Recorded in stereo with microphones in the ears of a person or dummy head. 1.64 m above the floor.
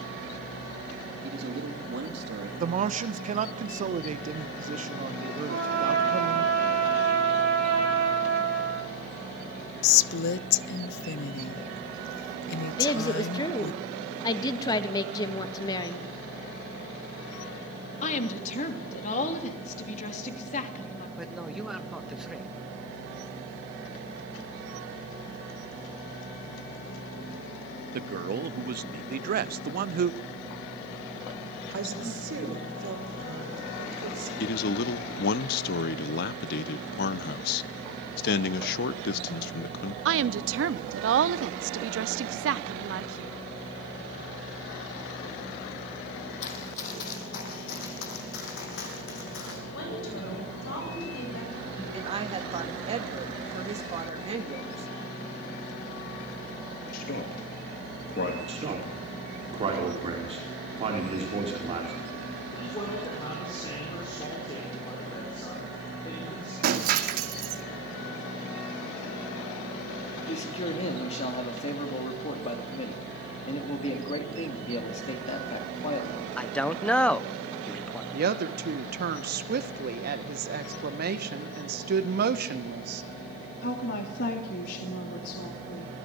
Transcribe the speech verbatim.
The Martians cannot consolidate any position on the Earth without coming. Split infinity. Biggs, it was true. I did try to make Jim want to marry me. I am determined at all events to be dressed exactly like... But no, you are not afraid. The girl who was neatly dressed, the one who... I sincerely felt her. It is a little one-story dilapidated farmhouse, standing a short distance from the country. I am determined at all events to be dressed exactly like you. And I had thought of Edward for his father and yours. Stop. Cried out, stop. Cried old Grace, finding his voice at last. Be secured in and shall have a favorable report by the committee, and it will be a great thing to be able to state that fact quietly. I don't know. The other two turned swiftly at his exclamation and stood motionless. How can I thank you, she murmured softly.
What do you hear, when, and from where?
1.2 s a man speaking: 75° right (ahead or behind), 3.5 m
2.6 s a man speaking: 45° right (ahead or behind), 1.3 m
5.5 s a trumpet: 65° right (ahead or behind), 8.5 m
9.8 s a woman speaking: 70° left (ahead or behind), 0.8 m
12.7 s a woman speaking: 25° left (ahead or behind), 2.5 m
18.0 s a woman speaking: 45° left (ahead or behind), 3 m
21.2 s a man speaking: centre (ahead or behind), 1.6 m
27.9 s a man speaking: 50° right (ahead or behind), 0.6 m
31.7 s a woman speaking: 70° right (ahead or behind), 5.5 m
34.4 s a man speaking: 65° left (ahead or behind), 0.9 m
40.0 s a woman speaking: 75° right (ahead or behind), 0.9 m
46.4 s running footsteps: 45° left (ahead or behind), 3.5 m; by 49.6 s 75° left (ahead or behind), 6.5 m
49.7 s a woman speaking: 85° left, 9.5 m
51.9 s a woman speaking: 30° right (ahead or behind), 2 m
56.9 s a man speaking: 60° left (ahead or behind), 2.5 m
58.5 s a man speaking: 35° right (ahead or behind), 4.5 m
62.5 s a man speaking: 25° left (ahead or behind), 6 m
66.6 s breaking glass: 50° right (ahead or behind), 2 m
70.2 s a man speaking: 40° left (ahead or behind), 3 m
76.4 s a man speaking: 5° left (ahead or behind), 0.7 m
78.1 s a woman speaking: 55° right (ahead or behind), 1.8 m
83.6 s a woman speaking: 55° left (ahead or behind), 2.5 m